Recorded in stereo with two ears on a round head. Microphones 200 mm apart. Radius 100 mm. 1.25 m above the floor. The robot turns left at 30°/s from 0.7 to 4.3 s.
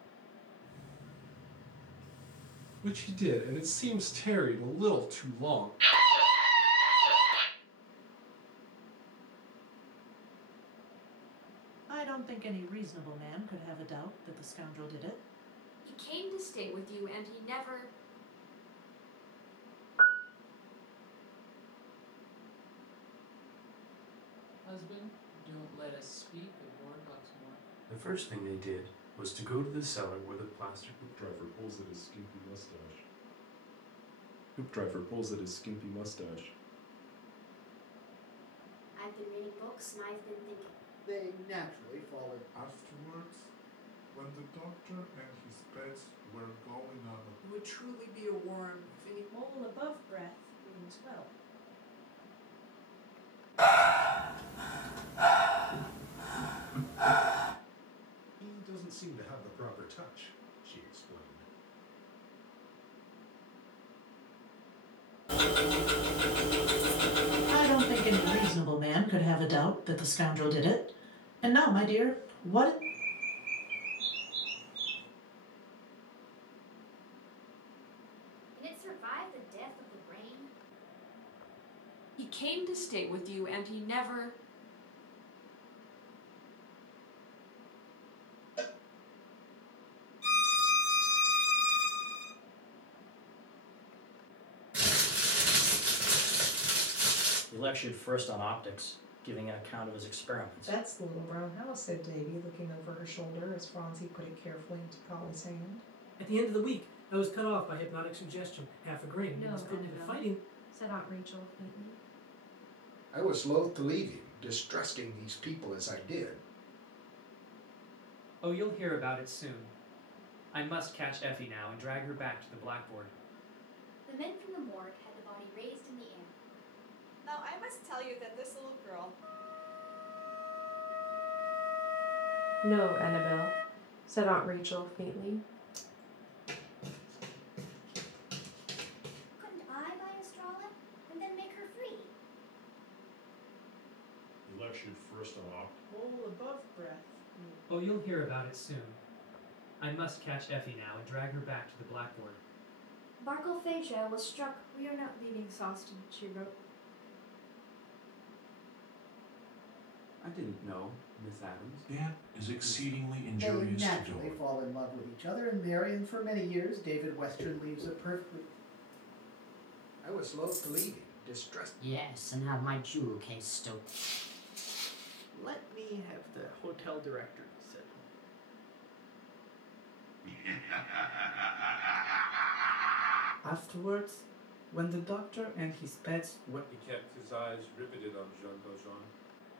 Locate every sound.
2.8 s a man speaking: 35° right, 0.8 m; by 5.7 s 75° right, 0.8 m
5.8 s a scream: 25° right (ahead or behind), 1.1 m
11.9 s a woman speaking: 75° right (ahead or behind), 0.7 m
15.8 s a woman speaking: 45° left (ahead or behind), 0.8 m
20.0 s a piano: 15° left (ahead or behind), 0.7 m
24.6 s a woman speaking: 25° left (ahead or behind), 1.0 m
27.9 s a man speaking: 10° right (ahead or behind), 1.2 m
31.0 s a man speaking: 40° left (ahead or behind), 1.3 m
34.6 s a man speaking: centre (ahead or behind), 0.6 m
39.0 s a woman speaking: 55° left (ahead or behind), 1.1 m
41.0 s a man speaking: 55° left (ahead or behind), 1.3 m
42.5 s a man speaking: 10° right (ahead or behind), 1.0 m
47.4 s a man speaking: 40° left (ahead or behind), 1.4 m
49.3 s a woman speaking: 15° right (ahead or behind), 0.9 m
53.6 s breathing: 15° left (ahead or behind), 1.1 m
58.4 s a man speaking: 45° left (ahead or behind), 1.3 m
65.3 s ticking: 25° left (ahead or behind), 1.3 m
67.5 s a woman speaking: 25° left (ahead or behind), 1.5 m
72.8 s a bird: 35° right (ahead or behind), 1.6 m
78.6 s a woman speaking: 35° right (ahead or behind), 1.2 m
82.2 s a woman speaking: 55° left (ahead or behind), 0.6 m
88.6 s a cowbell: 10° left (ahead or behind), 1.1 m
90.2 s a violin: 30° left (ahead or behind), 1.2 m
94.7 s crumpling: 5° right (ahead or behind), 1.3 m
97.5 s a man speaking: 10° left (ahead or behind), 0.8 m
100.7 s a woman speaking: 20° left (ahead or behind), 1.3 m
106.2 s a man speaking: 75° left (ahead or behind), 0.9 m
109.3 s a woman speaking: 65° left (ahead or behind), 0.8 m
113.1 s a man speaking: 25° right (ahead or behind), 1.0 m
118.4 s a man speaking: 5° right (ahead or behind), 0.8 m
124.1 s a woman speaking: 10° left (ahead or behind), 1.3 m
127.2 s a woman speaking: 5° right (ahead or behind), 1.0 m
129.2 s a flute: 20° left (ahead or behind), 1.0 m
132.6 s a woman speaking: 10° left (ahead or behind), 0.6 m
135.7 s footsteps: 5° right (ahead or behind), 1.6 m; by 139.3 s 25° right (ahead or behind), 1.6 m
139.4 s a woman speaking: 35° left (ahead or behind), 0.8 m
144.5 s a man speaking: 30° right (ahead or behind), 1.1 m
145.9 s a woman speaking: 20° right (ahead or behind), 1.1 m
147.7 s a man speaking: 70° left (ahead or behind), 0.8 m
153.2 s a woman speaking: 15° left (ahead or behind), 0.9 m
154.7 s a woman speaking: 45° left (ahead or behind), 0.8 m
160.2 s a man speaking: 5° right (ahead or behind), 1.2 m
161.9 s a man speaking: 30° right (ahead or behind), 0.9 m
163.4 s a man speaking: 20° left (ahead or behind), 1.4 m
167.4 s a dropped coin: 15° left (ahead or behind), 1.6 m
170.0 s a man speaking: 10° right (ahead or behind), 0.9 m
171.8 s a woman speaking: 60° left (ahead or behind), 0.6 m
173.9 s footsteps: 25° left (ahead or behind), 1.7 m; by 175.2 s 35° left (ahead or behind), 1.5 m
175.3 s a man speaking: 65° right (ahead or behind), 0.5 m
180.2 s laughter: 50° right (ahead or behind), 0.5 m
183.4 s a man speaking: 10° left (ahead or behind), 1.0 m
186.7 s a man speaking: 10° right (ahead or behind), 1.1 m